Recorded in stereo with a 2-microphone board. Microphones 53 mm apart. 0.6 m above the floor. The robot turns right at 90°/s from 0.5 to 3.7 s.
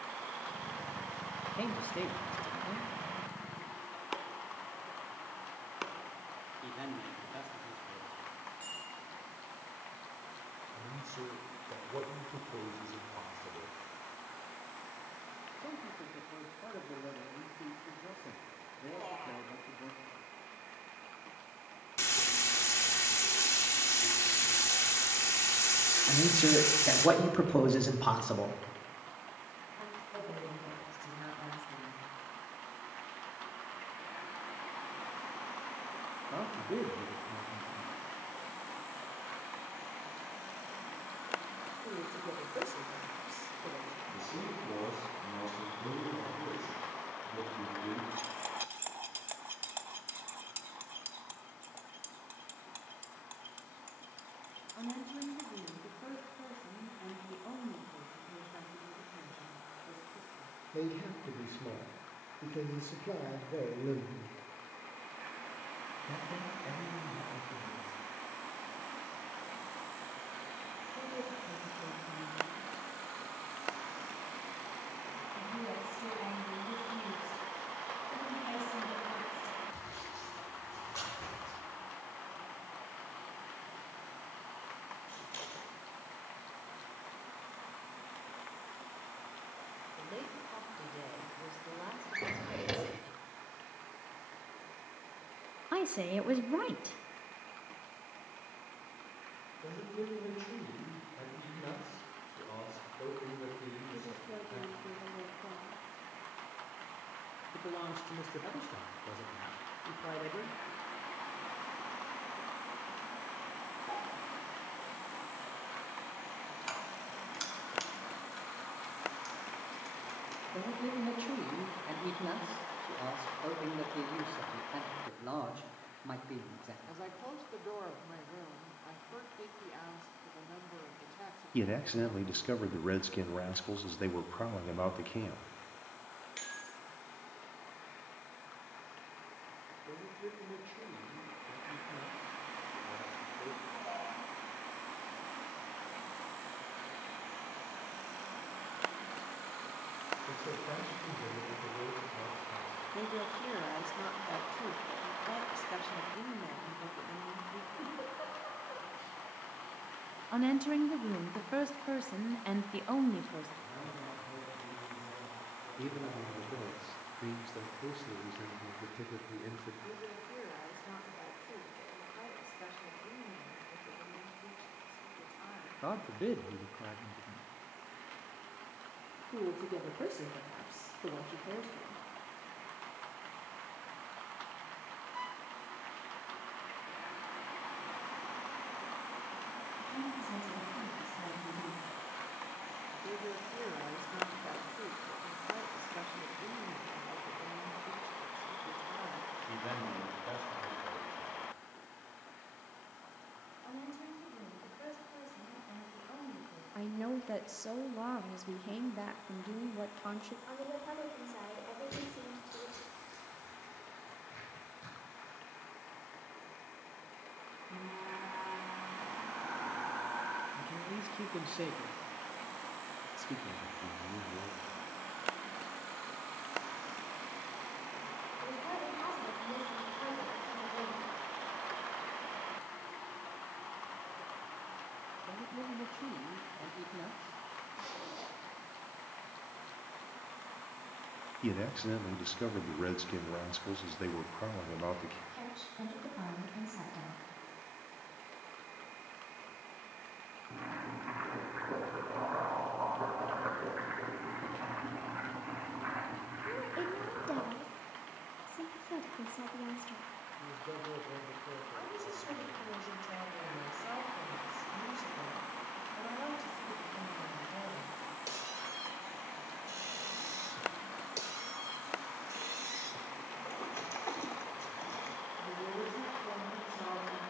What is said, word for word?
Came to Staples, didn't he? He then made the best of his work. I mean, sir, that what you propose is impossible. Some people propose part of the letter increased addressing. They also care about the book. I mean, sir, that what you propose is impossible. God forbid you would call him that. We need to get a person, perhaps. The scenic was Nelson's early operation, but with great... On entering the room, the first person and the only person who attracted his attention was Crispin. They have to be small, because the supply is very limited. That way, everyone will have to use it. Who is taking for a comment? You are still angry, refuse. Let him hasten but once. The late Comte de Day was the last of his race. I say it was right. Does it really intrigue you, at Ignace, to ask for une fille de cette époque? It belongs to Mister Featherstone, does it not? Replied Edward. Does it really intrigue and Ignace to ask though in the use of the planet writ large might be an example? As I closed the door of my room, I heard Dicky ask for the number of the taxi. He had accidentally discovered the redskin rascals as they were prowling about the camp. Does it really intrigue and Ignace to ask for... But so French can hear it if the words are expressive. Gabriel theorized, not without truth, that in quiet discussion of any matter with the enemy, we... On entering the room, the first person and the only person... None have heard dreams so awful. Even among adults, dreams that closely resemble the typically infant... Gabriel theorized, not without truth, that in quiet discussion of any matter would the enemy reach the speaker's eye. God forbid he would cry him to them. Fool to get a person, perhaps, the one she cares for. The camp is as different as I can do. Gabriel theorized, not without truth, that in quiet discussion of any matter would the enemy reach the speaker's eye. He then made the best of his work. On entering the room, the first person and the only person... I know that so long as we hang back from doing what conscience... On the Republican side, everything seemed to... We can at least keep them sacred. Speak like a king, you know it. It is quite impossible to miss the target of Pennsylvania. Does it live in a tree and eat nuts? He had accidentally discovered the redskin rascals as they were prowling about the camp. Ketch entered the parlor and sat down. How ignorant devil! Sympathetically sighed the youngster. He is definitely going to care for... I was a sort of commercial traveler myself once, years ago, and I like to see the thing well done. The words of Coleman Salter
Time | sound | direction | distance
1.5 | a man speaking | 50° left | 0.8 m
4.1 | chopping | 5° right (ahead or behind) | 1.0 m
6.6 | a man speaking | 20° right (ahead or behind) | 1.6 m
8.6 | a bicycle bell | 30° left (ahead or behind) | 7 m
10.7 | a man speaking | 65° right (ahead or behind) | 1.9 m
15.6 | a man speaking | 35° left (ahead or behind) | 1.2 m
18.9 | a man speaking | 15° left (ahead or behind) | 1.5 m
22.0 | frying | 60° left (ahead or behind) | 1.0 m
26.1 | a man speaking | 20° left (ahead or behind) | 1.3 m
29.8 | a woman speaking | 75° right (ahead or behind) | 3.5 m
36.3 | a man speaking | 35° right (ahead or behind) | 1.1 m
41.8 | a woman speaking | 60° right (ahead or behind) | 1.8 m
44.1 | a man speaking | 80° left | 4 m
48.1 | cutlery clinking | 40° right (ahead or behind) | 0.7 m
54.8 | a woman speaking | 35° left (ahead or behind) | 1.4 m
60.7 | a man speaking | 50° left (ahead or behind) | 1.6 m
66.1 | a man speaking | 5° left (ahead or behind) | 3 m
71.0 | a woman speaking | centre (ahead or behind) | 9.5 m
75.3 | a woman speaking | 50° left (ahead or behind) | 4 m
79.7 | sawing | 70° left (ahead or behind) | 9.5 m
85.1 | scissors | 40° left (ahead or behind) | 2.5 m
90.0 | a woman speaking | 20° right (ahead or behind) | 2.0 m
92.1 | a drawer | 15° right (ahead or behind) | 0.6 m
95.7 | a woman speaking | 25° right (ahead or behind) | 0.6 m
99.6 | a man speaking | 65° left (ahead or behind) | 2.5 m
103.9 | a woman speaking | 10° right (ahead or behind) | 0.9 m
107.5 | a man speaking | 60° left (ahead or behind) | 1.1 m
113.9 | a pop | 65° left (ahead or behind) | 7.5 m
116.7 | keys jangling | 5° left (ahead or behind) | 2.5 m
120.5 | a man speaking | 25° right (ahead or behind) | 1.4 m
126.9 | a woman speaking | 15° left (ahead or behind) | 1.1 m
131.5 | a man speaking | 30° left (ahead or behind) | 0.6 m
136.4 | a bell | 10° left (ahead or behind) | 1.3 m
139.9 | a man speaking | 35° right (ahead or behind) | 1.8 m
143.7 | a man speaking | 70° left (ahead or behind) | 5.5 m
150.3 | a man speaking | 35° left (ahead or behind) | 2.5 m
152.9 | a woman speaking | 15° left (ahead or behind) | 1.0 m
157.8 | a giggle | 65° left (ahead or behind) | 3.5 m
160.3 | a woman speaking | 20° right (ahead or behind) | 0.6 m
163.6 | a man speaking | 85° left | 7 m
165.8 | a man speaking | centre (ahead or behind) | 1.4 m
169.8 | a woman speaking | 30° left (ahead or behind) | 1.8 m
175.8 | a man speaking | 20° left (ahead or behind) | 0.7 m
179.3 | a woman speaking | 50° right (ahead or behind) | 1.0 m
185.1 | a violin | 15° right (ahead or behind) | 1.1 m
189.8 | a woman speaking | 45° left (ahead or behind) | 4 m
193.0 | a woman speaking | 35° right (ahead or behind) | 1.1 m
199.5 | a man speaking | 30° right (ahead or behind) | 3 m
203.6 | a woman speaking | 75° left (ahead or behind) | 2 m
206.8 | a woman speaking | 5° right (ahead or behind) | 0.7 m
210.5 | a woman speaking | 10° left (ahead or behind) | 2 m
211.8 | crushing | 75° left (ahead or behind) | 9 m
217.7 | frying | 20° left (ahead or behind) | 5.5 m
220.6 | a man speaking | 20° right (ahead or behind) | 0.8 m
223.2 | a man speaking | centre (ahead or behind) | 1.0 m
228.4 | a woman speaking | 55° left (ahead or behind) | 2.5 m
235.3 | a man speaking | 20° right (ahead or behind) | 0.8 m
237.7 | a zipper | 5° right (ahead or behind) | 6 m
241.4 | a man speaking | 20° left (ahead or behind) | 0.7 m
245.3 | a woman speaking | 10° right (ahead or behind) | 3 m
250.5 | boiling | 40° right (ahead or behind) | 2.5 m
256.4 | a woman speaking | 30° left (ahead or behind) | 0.9 m
260.4 | a man speaking | 60° right (ahead or behind) | 1.7 m
261.7 | a woman speaking | 5° right (ahead or behind) | 2.5 m
268.3 | a squeak | 70° right (ahead or behind) | 1.2 m
273.4 | a splash | 55° left (ahead or behind) | 1.4 m
275.4 | a woman speaking | 50° left (ahead or behind) | 8.5 m